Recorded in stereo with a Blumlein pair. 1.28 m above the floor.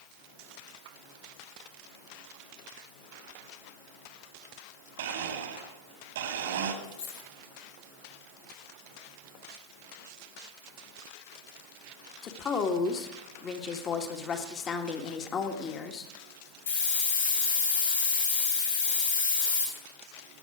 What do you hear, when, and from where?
5.0 s a blender: 60° right, 1.7 m
6.8 s a dropped coin: 60° left, 2 m
12.2 s a woman speaking: 25° left, 1.5 m
16.7 s a hiss: 70° left, 5 m